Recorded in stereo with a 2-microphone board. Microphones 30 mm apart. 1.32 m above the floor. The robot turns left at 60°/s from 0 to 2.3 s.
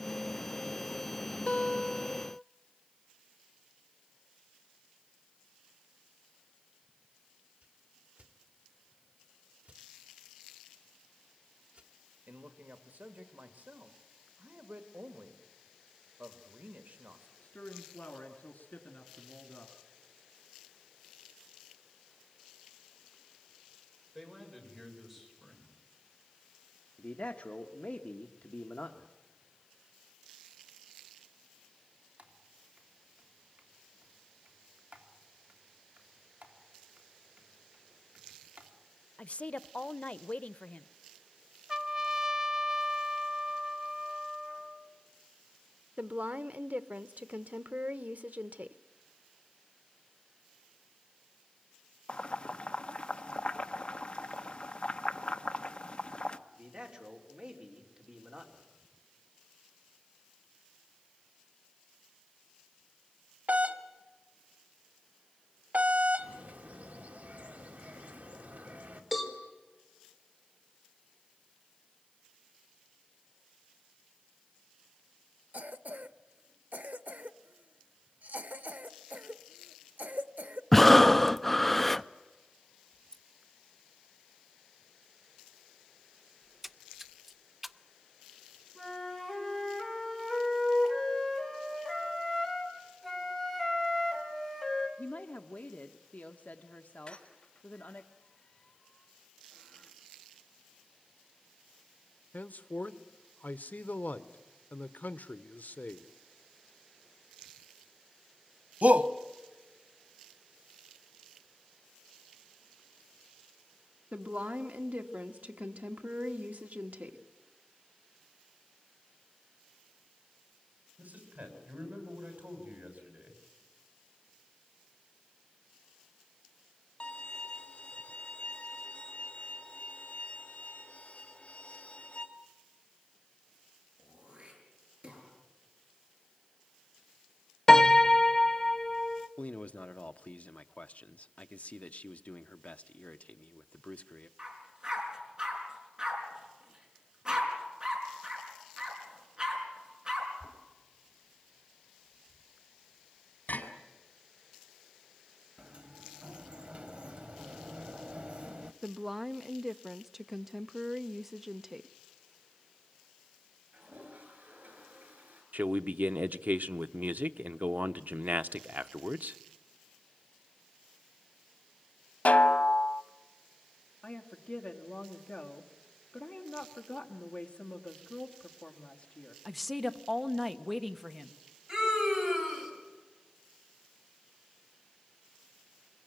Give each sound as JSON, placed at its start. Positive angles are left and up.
{"t": 1.5, "sound": "a guitar", "azimuth_deg": 55, "distance_m": 0.6}
{"t": 7.6, "sound": "a whoosh", "side_deg": -55, "distance_m": 1.6}
{"t": 12.3, "sound": "a man speaking", "side_deg": -80, "distance_m": 1.5}
{"t": 17.4, "sound": "a man speaking", "side_deg": 85, "distance_m": 2.5}
{"t": 24.1, "sound": "a man speaking", "side_deg": -5, "distance_m": 6.5}
{"t": 27.0, "sound": "a man speaking", "side_deg": 65, "distance_m": 1.2}
{"t": 32.2, "sound": "typing on a keyboard", "side_deg": -65, "distance_m": 3.0}
{"t": 39.2, "sound": "a woman speaking", "side_deg": 50, "distance_m": 0.6}
{"t": 41.7, "sound": "a trumpet", "side_deg": -20, "distance_m": 1.1}
{"t": 46.0, "sound": "a woman speaking", "side_deg": -70, "distance_m": 0.8}
{"t": 52.1, "sound": "boiling", "side_deg": 40, "distance_m": 1.0}
{"t": 56.5, "sound": "a man speaking", "side_deg": -35, "distance_m": 4.0}
{"t": 63.5, "sound": "a doorbell", "side_deg": -70, "distance_m": 1.8}
{"t": 66.2, "sound": "a bird", "side_deg": -70, "distance_m": 2.5}
{"t": 69.1, "sound": "a cowbell", "side_deg": -5, "distance_m": 3.5}
{"t": 75.5, "sound": "a cough", "side_deg": -80, "distance_m": 1.1}
{"t": 80.7, "sound": "breathing", "side_deg": 10, "distance_m": 0.5}
{"t": 82.9, "sound": "scissors", "side_deg": 30, "distance_m": 2.0}
{"t": 86.4, "sound": "a splash", "side_deg": -5, "distance_m": 0.6}
{"t": 88.8, "sound": "a flute", "side_deg": 0, "distance_m": 4.0}
{"t": 95.0, "sound": "a woman speaking", "side_deg": 65, "distance_m": 1.0}
{"t": 97.1, "sound": "a squeak", "side_deg": 35, "distance_m": 3.5}
{"t": 102.3, "sound": "a man speaking", "side_deg": 75, "distance_m": 0.8}
{"t": 108.8, "sound": "a shout", "side_deg": -60, "distance_m": 1.2}
{"t": 114.1, "sound": "a woman speaking", "side_deg": -70, "distance_m": 1.7}
{"t": 121.0, "sound": "a man speaking", "side_deg": -75, "distance_m": 6.5}
{"t": 127.0, "sound": "a violin", "side_deg": 45, "distance_m": 3.0}
{"t": 134.0, "sound": "throat clearing", "side_deg": -40, "distance_m": 8.0}
{"t": 137.7, "sound": "a piano", "side_deg": 15, "distance_m": 0.7}
{"t": 139.4, "sound": "a man speaking", "side_deg": 55, "distance_m": 0.9}
{"t": 144.4, "sound": "a dog barking", "side_deg": -30, "distance_m": 5.5}
{"t": 150.4, "sound": "knocking", "side_deg": 80, "distance_m": 3.0}
{"t": 155.6, "sound": "a sliding door", "side_deg": -50, "distance_m": 0.8}
{"t": 158.8, "sound": "a woman speaking", "side_deg": -10, "distance_m": 0.6}
{"t": 163.7, "sound": "a toilet flushing", "side_deg": -85, "distance_m": 8.5}
{"t": 165.5, "sound": "a man speaking", "side_deg": -80, "distance_m": 0.7}
{"t": 172.2, "sound": "a snare drum", "side_deg": 60, "distance_m": 1.0}
{"t": 174.0, "sound": "a woman speaking", "side_deg": 45, "distance_m": 2.5}
{"t": 179.4, "sound": "a woman speaking", "side_deg": 0, "distance_m": 1.0}
{"t": 181.7, "sound": "a scream", "side_deg": -25, "distance_m": 7.5}